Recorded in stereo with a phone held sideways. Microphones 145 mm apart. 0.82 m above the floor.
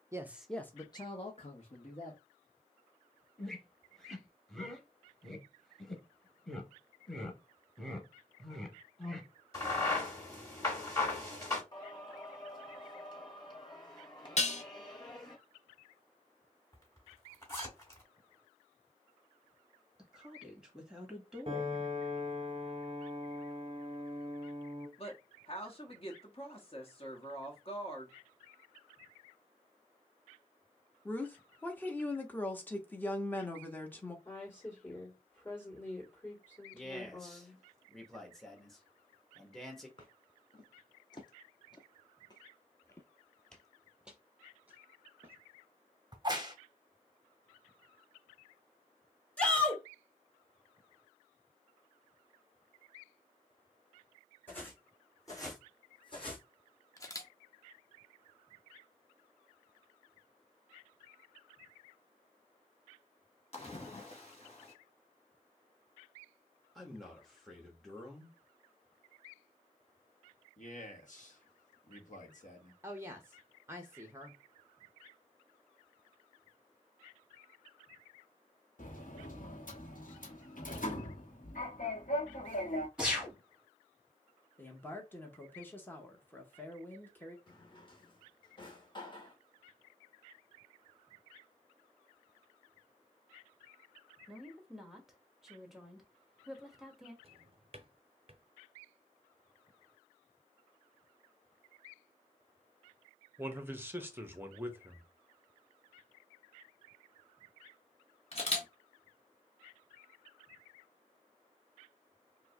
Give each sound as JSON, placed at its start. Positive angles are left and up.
{"t": 0.1, "sound": "a man speaking", "side_deg": -20, "distance_m": 0.5}
{"t": 3.4, "sound": "a squeak", "side_deg": 5, "distance_m": 0.7}
{"t": 9.5, "sound": "a crack", "side_deg": 25, "distance_m": 2.5}
{"t": 11.7, "sound": "singing", "side_deg": 30, "distance_m": 1.3}
{"t": 14.4, "sound": "dishes clattering", "side_deg": 50, "distance_m": 0.5}
{"t": 16.7, "sound": "a zipper", "side_deg": 20, "distance_m": 2.5}
{"t": 20.0, "sound": "a woman speaking", "side_deg": -5, "distance_m": 1.6}
{"t": 21.5, "sound": "a piano", "side_deg": -40, "distance_m": 0.7}
{"t": 25.0, "sound": "a woman speaking", "side_deg": 40, "distance_m": 1.0}
{"t": 31.1, "sound": "a woman speaking", "side_deg": 15, "distance_m": 0.9}
{"t": 34.2, "sound": "a woman speaking", "side_deg": 20, "distance_m": 1.8}
{"t": 36.7, "sound": "a man speaking", "side_deg": 0, "distance_m": 1.1}
{"t": 40.0, "sound": "footsteps", "side_deg": 30, "distance_m": 2.5}
{"t": 46.1, "sound": "a crack", "side_deg": -30, "distance_m": 0.8}
{"t": 49.4, "sound": "a shout", "side_deg": 10, "distance_m": 1.4}
{"t": 54.5, "sound": "footsteps", "side_deg": 15, "distance_m": 1.9}
{"t": 57.0, "sound": "a camera shutter", "side_deg": 25, "distance_m": 0.7}
{"t": 63.5, "sound": "a splash", "side_deg": 45, "distance_m": 0.9}
{"t": 66.8, "sound": "a man speaking", "side_deg": 0, "distance_m": 0.9}
{"t": 70.6, "sound": "a man speaking", "side_deg": 60, "distance_m": 1.0}
{"t": 72.8, "sound": "a woman speaking", "side_deg": -20, "distance_m": 0.6}
{"t": 78.8, "sound": "a sliding door", "side_deg": 65, "distance_m": 0.9}
{"t": 83.0, "sound": "a gunshot", "side_deg": -5, "distance_m": 1.7}
{"t": 84.6, "sound": "a man speaking", "side_deg": 15, "distance_m": 0.9}
{"t": 87.5, "sound": "a drawer", "side_deg": 35, "distance_m": 1.0}
{"t": 94.3, "sound": "a woman speaking", "side_deg": 0, "distance_m": 1.0}
{"t": 97.2, "sound": "a drawer", "side_deg": -40, "distance_m": 0.5}
{"t": 103.4, "sound": "a man speaking", "side_deg": -15, "distance_m": 0.7}
{"t": 108.3, "sound": "a camera shutter", "side_deg": 45, "distance_m": 1.2}